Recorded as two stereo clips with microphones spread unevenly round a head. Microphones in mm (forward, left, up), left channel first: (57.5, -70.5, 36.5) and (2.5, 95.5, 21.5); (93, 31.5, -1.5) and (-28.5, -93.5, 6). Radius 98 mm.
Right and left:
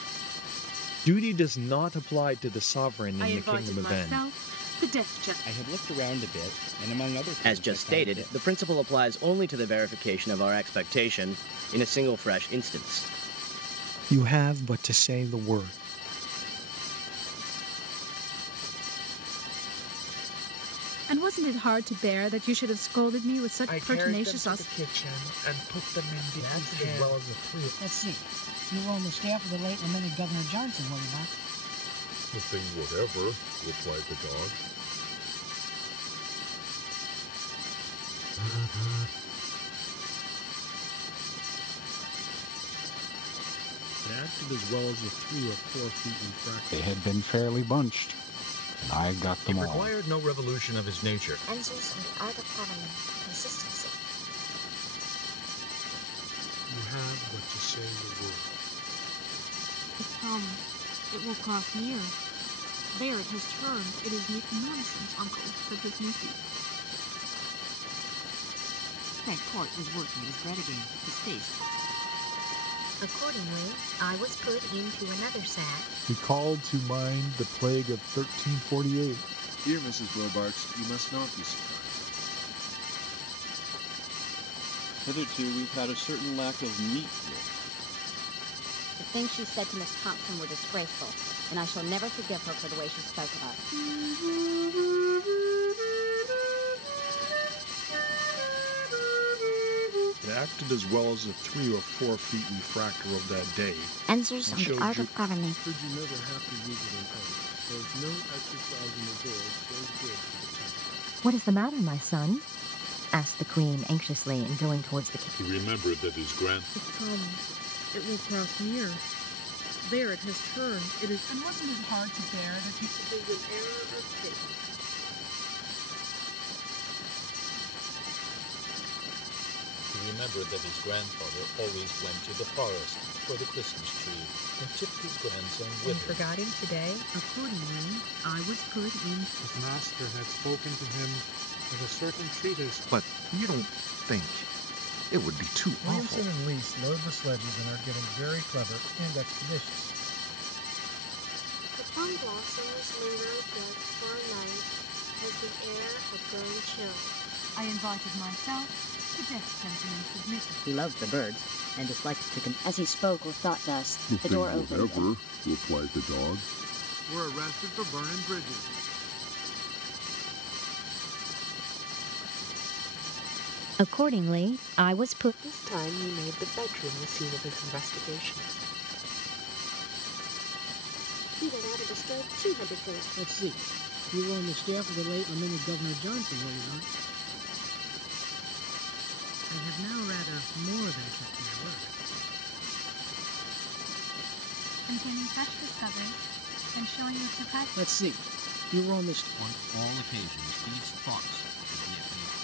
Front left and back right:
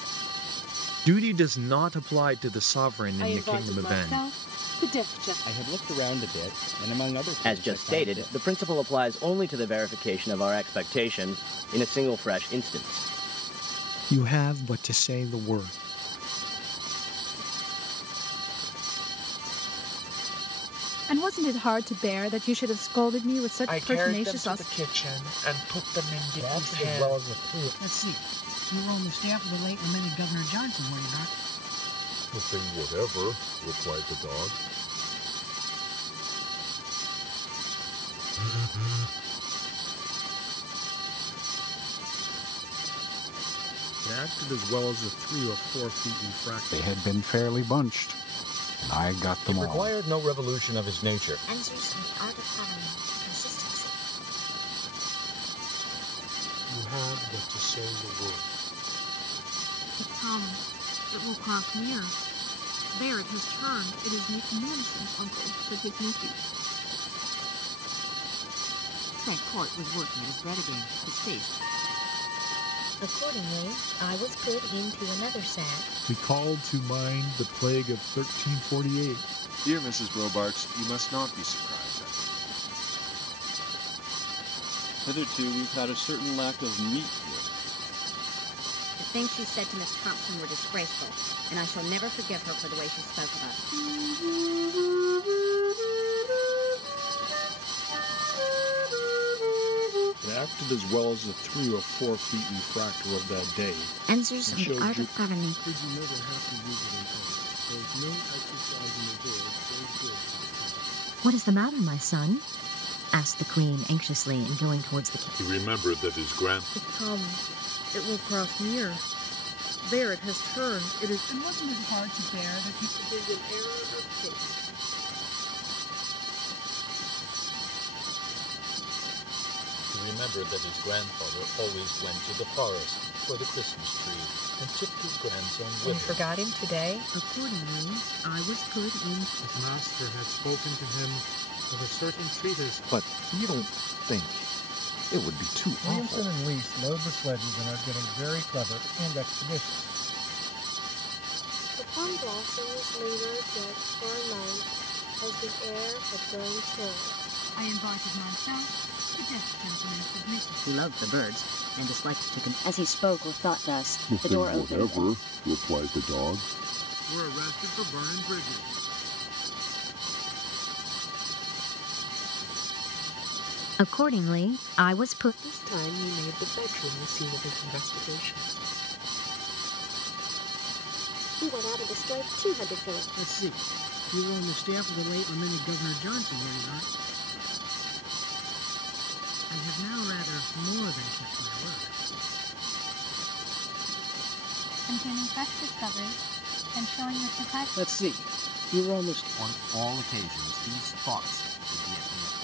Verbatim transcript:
Duty does not apply to the sovereign in I the Kingdom of En. The death check. I have looked around a bit, and among other things... As just stated, the principle applies only to the verification of our expectation in a single fresh instance. You have but to say the word. And wasn't it hard to bear that you should have scolded me with such I pertinacious... I carried them to the kitchen and put them in Dicky's hand. As well as the three. Let's see. You were on the staff of the late lamented Governor Johnson, were you not? Nothing whatever, replied the dog. It acted as well as the three or four feet refracted. They had been fairly bunched, and I got them all. It required no revolution of his nature. Answers in the art of planning, consistency. You have but to say the word. It come. It will cross near. There it has turned. It is nonsense, uncle, said with Niki. Frank Court was working at his bread again, his face. Accordingly, I was put into another sack. We called to mind the plague of thirteen forty-eight. Dear Missus Robarts, you must not be surprised. Hitherto, we've had a certain lack of meat here. The things she said to Miss Thompson were disgraceful, and I shall never forgive her for the way she spoke about it. It acted as well as the three or four feet refractor of that day. Answers on the art of governing. Could you never have to use it in court? There's no exercise in the world so good for the child. What is the matter, my son? Asked the Queen anxiously and going towards the kitchen. He remembered that his grand... It comes. It will cross near. There it has turned. It is... And wasn't it hard to bear that he could be an error of faith? He remembered that his grandfather always went to the forest for the Christmas tree and took his grandson with him. And forgot him today? Accordingly, I was put in... His master had spoken to him of a certain treatise. But you don't think it would be too awful? Williamson and Lease load the sledges and are getting very clever and expeditious. The plum blossoms lingered yet for a night as the air had grown chill. I invited myself. The deaf gentleman submitted. He loved the birds, and disliked to come. As he spoke or thought thus, the, the door opened. Whatever, replied the dog. We're arrested for burning bridges. Accordingly, I was put... This time he made the bedroom the scene of his investigations. He went out and destroyed two hundred villages. Let's see. You were on the staff of the late lamented Governor Johnson, were you not? I have now rather more than kept my word. Containing fresh discoveries and showing that you had... Let's see. You were on this... On all occasions, these thoughts should be at me.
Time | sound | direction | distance
1.1 | a man speaking | 125° right | ?
3.2 | a woman speaking | 110° left | ?
5.5 | a man speaking | 20° right | ?
7.4 | a man speaking | 140° left | ?
14.1 | a man speaking | 85° left | ?
21.1 | a woman speaking | 135° left | ?
23.7 | a woman speaking | 40° right | ?
26.4 | a man speaking | 75° right | ?
27.8 | a man speaking | 50° left | ?
32.3 | a man speaking | 155° left | ?
38.4 | a phone buzzing | 140° right | ?
44.0 | a man speaking | 30° right | ?
46.7 | a man speaking | 15° right | ?
49.5 | a man speaking | 70° right | ?
51.5 | a woman speaking | 35° left | ?
56.7 | a man speaking | 75° right | ?
60.0 | a woman speaking | 50° left | ?
64.5 | a woman speaking | 105° left | ?
69.3 | a woman speaking | 15° right | ?
71.6 | a trumpet | 50° left | ?
73.0 | a woman speaking | 105° left | ?
76.1 | a man speaking | 55° left | ?
79.7 | a man speaking | 45° right | ?
85.1 | a man speaking | 15° right | ?
89.0 | a woman speaking | 175° left | ?
93.7 | a flute | 160° left | ?
100.2 | a man speaking | 100° left | ?
104.1 | a woman speaking | 170° right | ?
105.7 | a man speaking | 15° left | ?
111.2 | a woman speaking | 170° right | ?
115.4 | a man speaking | 35° right | ?
116.8 | a woman speaking | 30° right | ?
121.3 | a woman speaking | 95° left | ?
123.0 | a woman speaking | 90° left | ?
129.9 | a man speaking | 15° right | ?
135.8 | a woman speaking | 45° right | ?
137.1 | a woman speaking | 90° left | ?
139.4 | a man speaking | 80° left | ?
142.9 | a man speaking | 110° left | ?
145.8 | a man speaking | 140° left | ?
151.8 | a woman speaking | 120° left | ?
157.6 | a woman speaking | 30° left | ?
160.7 | a man speaking | 155° right | ?
162.6 | a woman speaking | 10° right | ?
164.1 | a man speaking | 85° right | ?
167.1 | a man speaking | 25° left | ?
173.8 | a woman speaking | 55° left | ?
175.4 | a woman speaking | 15° left | ?
181.4 | a woman speaking | 30° right | ?
183.2 | a man speaking | 45° left | ?
189.5 | a man speaking | 80° left | ?
194.9 | a woman speaking | 135° left | ?
197.8 | a man speaking | 130° left | ?
199.4 | a man speaking | 60° right | ?